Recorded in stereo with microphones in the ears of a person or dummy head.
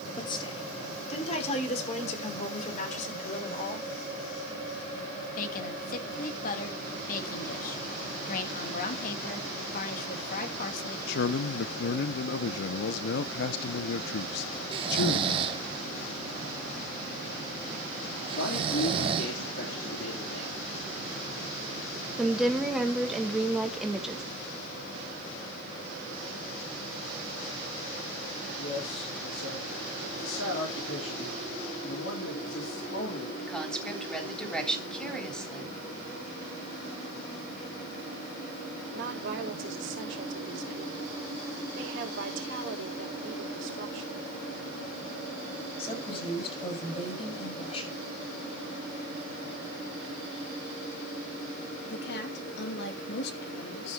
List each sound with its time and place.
0.2 s a woman speaking: 30° left (ahead or behind), 3 m; by 3.9 s 55° left (ahead or behind), 5 m
5.4 s a woman speaking: 55° left (ahead or behind), 1.9 m
11.1 s a man speaking: 70° left (ahead or behind), 0.6 m
14.7 s snoring: 30° right (ahead or behind), 0.5 m
18.4 s a man speaking: 80° left, 3 m
22.2 s a woman speaking: 5° right (ahead or behind), 1.5 m
28.6 s a man speaking: 85° left, 4 m
33.4 s a woman speaking: 5° left (ahead or behind), 3.5 m
38.9 s a woman speaking: 75° right (ahead or behind), 3.5 m
45.8 s a woman speaking: 40° left (ahead or behind), 6 m
51.9 s a woman speaking: 70° left (ahead or behind), 2.5 m